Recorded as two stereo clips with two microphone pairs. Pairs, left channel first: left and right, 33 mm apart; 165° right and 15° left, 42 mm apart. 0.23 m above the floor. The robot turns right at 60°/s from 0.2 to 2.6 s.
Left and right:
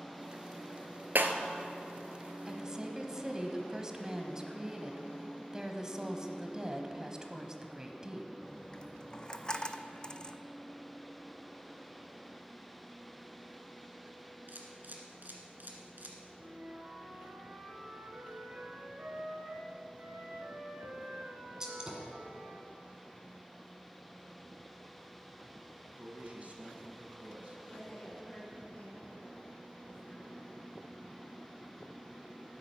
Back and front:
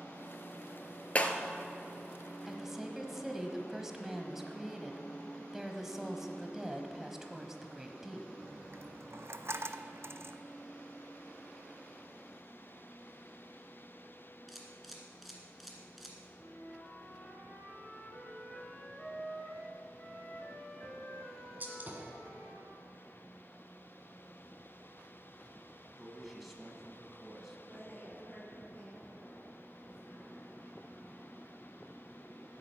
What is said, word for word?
At the sacred city, the first man was created. There the souls of the dead pass towards the great deep.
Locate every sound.
1.1 s breaking glass: 105° right, 1.0 m; by 1.3 s 95° right, 1.0 m
2.5 s a woman speaking: 60° right, 1.0 m; by 8.3 s 55° right, 1.0 m
8.4 s a dropped coin: 25° left, 0.6 m
14.5 s a camera shutter: 70° right, 1.7 m
16.4 s a flute: 110° right, 2 m
21.6 s a gunshot: 25° right, 1.9 m
26.0 s a man speaking: 70° right, 1.8 m
27.7 s a woman speaking: 150° left, 4 m